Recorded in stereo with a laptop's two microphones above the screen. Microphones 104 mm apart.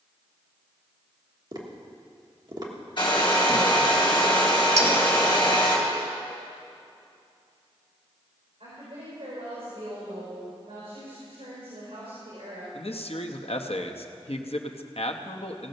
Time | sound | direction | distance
1.5 | tapping | 40° right (ahead or behind) | 1.2 m
3.0 | a hair dryer | 45° left (ahead or behind) | 2.5 m
4.8 | a clink | 80° right | 1.2 m
8.6 | a woman speaking | 70° right (ahead or behind) | 4.5 m
12.8 | a man speaking | 70° left (ahead or behind) | 0.8 m